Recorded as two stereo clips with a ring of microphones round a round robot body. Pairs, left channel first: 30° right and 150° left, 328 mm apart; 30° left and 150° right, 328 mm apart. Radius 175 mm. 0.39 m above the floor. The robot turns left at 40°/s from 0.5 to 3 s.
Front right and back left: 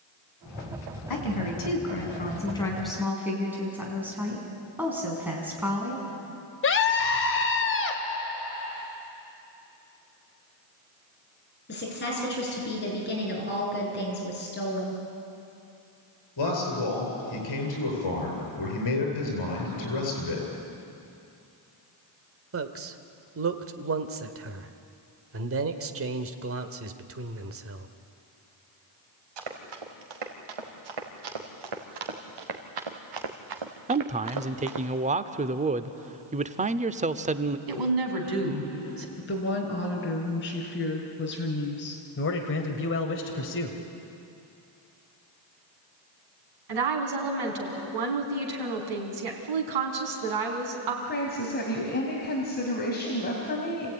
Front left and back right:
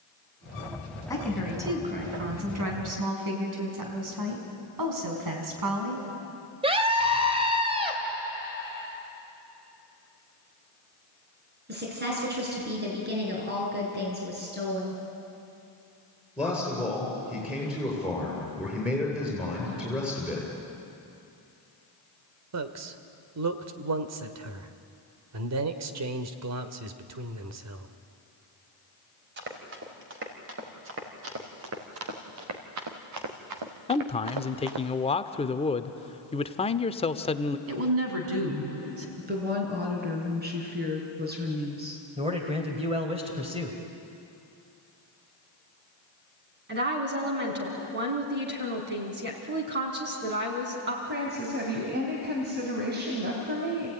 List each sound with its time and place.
1.1 s a woman speaking: 50° right, 5 m; by 6.1 s 125° right, 5 m
6.6 s a scream: 80° right, 2.5 m
11.7 s a woman speaking: 90° right, 6.5 m
16.4 s a man speaking: 65° right, 8 m
22.5 s a man speaking: 170° right, 1.5 m
29.4 s running footsteps: 155° left, 5 m; by 34.9 s 170° right, 1.8 m
33.9 s a man speaking: 95° left, 1.0 m
37.7 s a woman speaking: 165° left, 4 m
39.2 s a woman speaking: 90° right, 5 m
42.2 s a man speaking: 80° right, 2 m
46.7 s a woman speaking: 150° left, 3.5 m
51.0 s a woman speaking: 90° right, 3 m